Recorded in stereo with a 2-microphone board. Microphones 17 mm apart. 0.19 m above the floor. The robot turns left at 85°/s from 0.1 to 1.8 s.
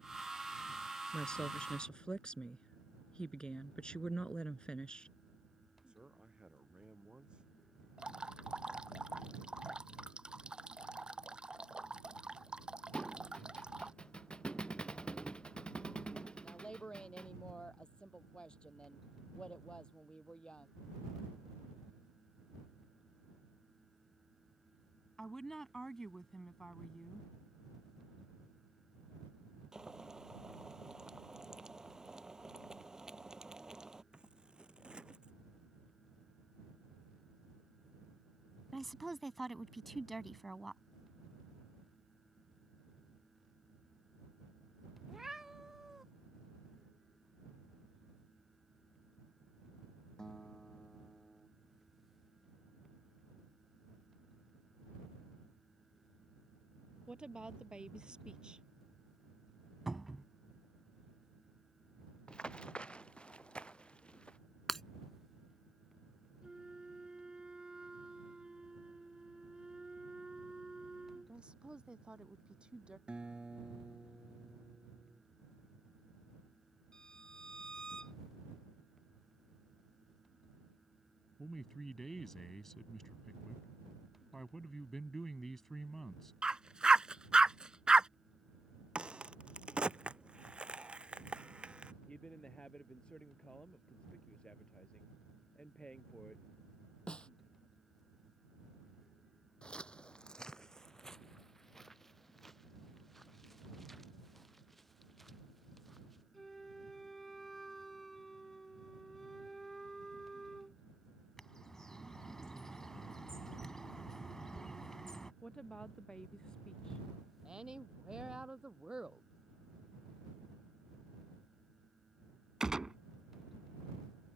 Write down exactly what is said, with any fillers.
My selfishness afflicts me, he began, but she would not let him finish. Sir, I had a ram once. Now, labor ain't any more a simple question than what it was when we were young. I would not argue with him if I were you. I suppose they thought it would be too dirty for a walk. What about the baby's speech? I suppose they thought it would be too dirty. Only three days, eh? Said Mister Pickwick. Why, what have you been doing these three months? He had been in the habit of inserting a column of conspicuous advertising and paying for it. What about the baby's speech? Anywhere out of the world.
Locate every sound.
1.1 s a woman speaking: 130° left; by 5.2 s 75° left
5.9 s a man speaking: 60° right (ahead or behind)
8.0 s dripping: 65° right (ahead or behind)
12.9 s a thud: 65° left (ahead or behind)
16.4 s a woman speaking: 55° left (ahead or behind)
25.2 s a woman speaking: 25° left (ahead or behind)
29.7 s boiling: 30° right (ahead or behind)
34.1 s scissors: 65° right (ahead or behind)
38.7 s a woman speaking: centre (ahead or behind)
45.1 s a cat meowing: 15° right (ahead or behind)
50.2 s a guitar: 30° left (ahead or behind)
57.1 s a woman speaking: 65° right (ahead or behind)
59.9 s a cupboard door: 15° right (ahead or behind)
62.3 s running footsteps: 50° left (ahead or behind); by 64.4 s 75° left (ahead or behind)
64.7 s breaking glass: 10° left (ahead or behind)
66.4 s a flute: 55° right (ahead or behind)
71.3 s a woman speaking: 60° right (ahead or behind)
73.1 s a guitar: 70° right (ahead or behind)
76.9 s a violin: 50° left (ahead or behind)
81.4 s a man speaking: 20° left (ahead or behind)
86.4 s a dog barking: 60° right (ahead or behind)
89.0 s a crack: 85° right
92.1 s a man speaking: 65° left (ahead or behind)
97.1 s a snare drum: 75° left (ahead or behind)
99.6 s footsteps: 75° left (ahead or behind); by 106.2 s centre (ahead or behind)
106.3 s a flute: 10° left (ahead or behind)
111.4 s a bird: 30° left (ahead or behind)
115.4 s a woman speaking: 40° left (ahead or behind)
117.5 s a woman speaking: 45° right (ahead or behind)
122.6 s a gunshot: 35° right (ahead or behind)